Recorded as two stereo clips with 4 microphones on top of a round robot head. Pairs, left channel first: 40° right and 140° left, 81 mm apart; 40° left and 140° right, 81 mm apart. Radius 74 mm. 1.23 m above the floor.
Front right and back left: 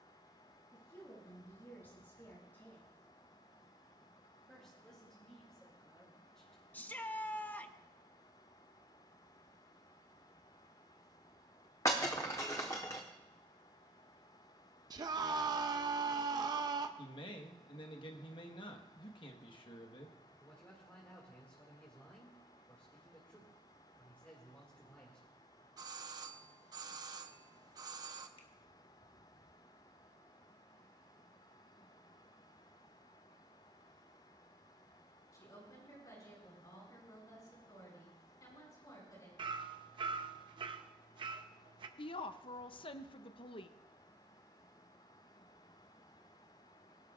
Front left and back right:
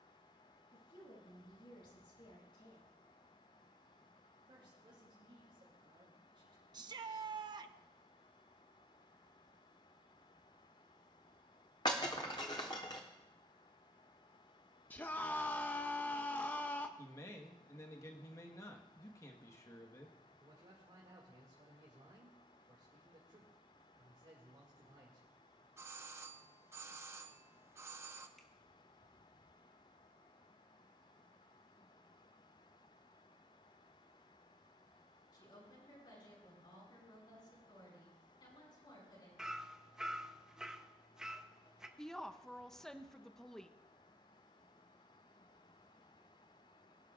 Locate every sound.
0.7 s a woman speaking: 25° left, 7 m
4.5 s a woman speaking: 120° right, 3 m
6.7 s a shout: 110° right, 0.9 m
11.8 s breaking glass: 10° left, 0.9 m
14.9 s a scream: 110° left, 0.6 m
17.0 s a man speaking: 15° right, 1.4 m
20.4 s a man speaking: 110° right, 2 m
25.8 s a doorbell: 170° left, 0.9 m
28.4 s a finger snap: 45° right, 1.5 m
35.3 s a woman speaking: 10° left, 7.5 m
39.4 s hammering: 140° left, 0.7 m
42.0 s a woman speaking: 45° right, 0.6 m